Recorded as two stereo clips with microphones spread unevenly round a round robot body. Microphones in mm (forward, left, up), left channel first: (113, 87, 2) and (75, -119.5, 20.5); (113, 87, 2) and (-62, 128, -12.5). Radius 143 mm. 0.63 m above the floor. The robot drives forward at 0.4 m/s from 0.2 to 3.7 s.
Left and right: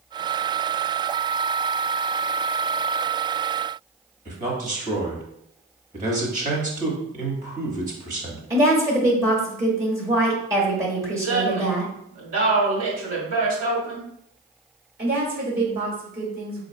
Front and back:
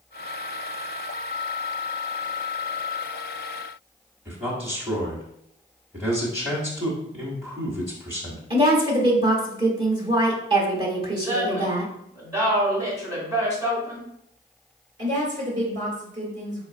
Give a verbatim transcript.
If not destroyed, it has a chance to improve its percentage. And as for the big box of good things, why, everybody appreciated that. The door literally burst open. And as for the big box of good things,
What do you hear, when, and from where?
4.2 s a man speaking: 120° right, 1.3 m
8.5 s a woman speaking: 175° right, 0.9 m
11.2 s a woman speaking: 115° right, 2.0 m
15.0 s a woman speaking: 155° right, 1.9 m